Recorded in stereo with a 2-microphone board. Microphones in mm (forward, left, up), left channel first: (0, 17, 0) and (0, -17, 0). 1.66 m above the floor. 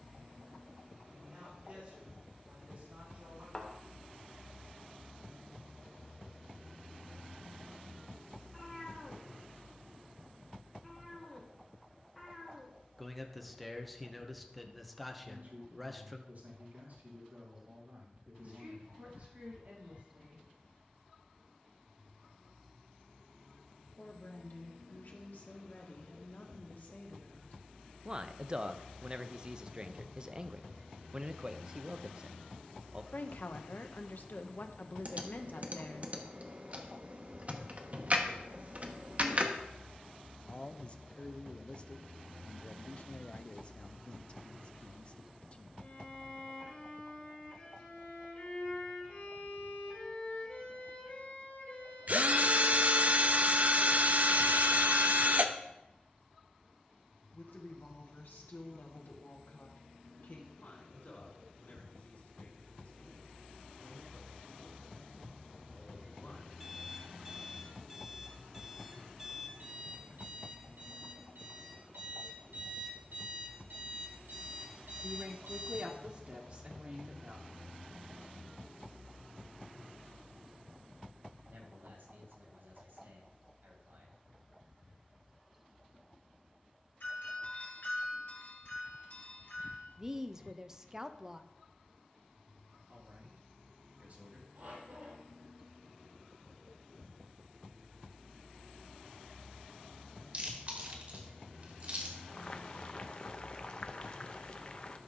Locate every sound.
1.1 s a man speaking: 25° right (ahead or behind), 5 m; by 3.4 s 45° right (ahead or behind), 6.5 m
3.5 s a thud: 35° left (ahead or behind), 1.5 m
8.4 s a cat meowing: centre (ahead or behind), 1.8 m
13.0 s a man speaking: centre (ahead or behind), 1.0 m
15.2 s a man speaking: 60° right (ahead or behind), 2.5 m
18.4 s a woman speaking: 45° right (ahead or behind), 4.5 m
24.0 s a woman speaking: 60° left (ahead or behind), 1.7 m
28.1 s a man speaking: 25° right (ahead or behind), 0.5 m
33.1 s a woman speaking: 65° left (ahead or behind), 0.7 m
35.0 s typing on a keyboard: 40° right (ahead or behind), 0.9 m
40.5 s a man speaking: 35° left (ahead or behind), 0.6 m
45.8 s a violin: 55° left (ahead or behind), 5.5 m
52.1 s a drill: 50° right (ahead or behind), 0.6 m
57.3 s a woman speaking: 70° left (ahead or behind), 1.8 m
60.6 s a man speaking: 60° left (ahead or behind), 3 m
66.6 s an alarm clock: 5° right (ahead or behind), 1.5 m
69.6 s an alarm clock: 70° right (ahead or behind), 5 m
75.0 s a woman speaking: 40° right (ahead or behind), 1.0 m
81.5 s a man speaking: 85° right, 2.5 m
87.0 s a doorbell: 85° left, 3.5 m
90.0 s a woman speaking: 15° right (ahead or behind), 0.6 m
92.9 s a man speaking: 50° right (ahead or behind), 2 m
94.5 s a squeak: 55° right (ahead or behind), 3 m
100.3 s chewing: 40° right (ahead or behind), 1.8 m
102.3 s boiling: 35° left (ahead or behind), 0.6 m